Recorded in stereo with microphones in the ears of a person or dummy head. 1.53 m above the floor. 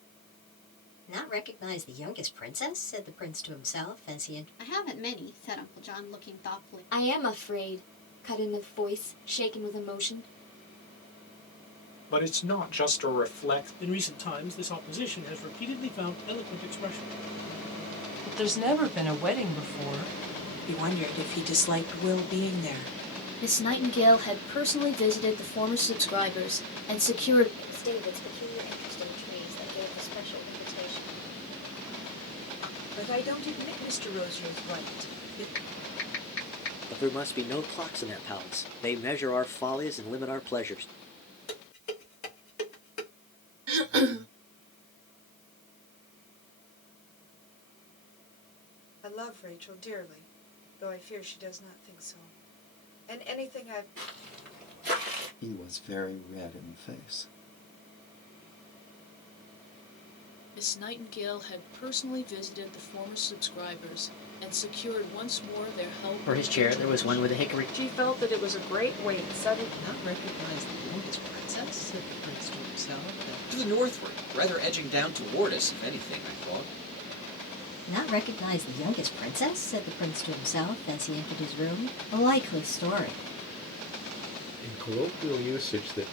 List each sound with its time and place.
1.1 s a woman speaking: 55° left (ahead or behind), 1.6 m
4.6 s a woman speaking: 65° left (ahead or behind), 0.8 m
6.9 s a woman speaking: 55° left (ahead or behind), 1.5 m
12.1 s a man speaking: 55° left (ahead or behind), 1.0 m
13.8 s a man speaking: 45° left (ahead or behind), 0.9 m
18.3 s a woman speaking: 5° right (ahead or behind), 1.0 m
20.7 s a woman speaking: 50° left (ahead or behind), 1.3 m
23.4 s a woman speaking: 30° left (ahead or behind), 0.8 m
27.6 s a woman speaking: 60° left (ahead or behind), 1.5 m
32.6 s a woman speaking: 30° left (ahead or behind), 1.2 m
35.5 s typing on a keyboard: 70° left (ahead or behind), 1.2 m
36.9 s a man speaking: 15° left (ahead or behind), 0.5 m
41.5 s dishes clattering: 35° left (ahead or behind), 1.0 m
43.7 s throat clearing: 85° right, 0.8 m
49.0 s a woman speaking: 35° left (ahead or behind), 1.7 m
54.0 s footsteps: centre (ahead or behind), 1.8 m; by 55.3 s 15° right (ahead or behind), 1.6 m
55.4 s a man speaking: 50° left (ahead or behind), 0.9 m
60.5 s a woman speaking: 55° left (ahead or behind), 0.8 m
66.3 s a man speaking: 70° left (ahead or behind), 0.5 m
67.7 s a woman speaking: 15° left (ahead or behind), 0.9 m
69.8 s a woman speaking: 85° left, 1.2 m
73.5 s a man speaking: 75° left (ahead or behind), 1.2 m
77.9 s a woman speaking: 45° left (ahead or behind), 0.8 m
84.6 s a man speaking: 15° left (ahead or behind), 0.7 m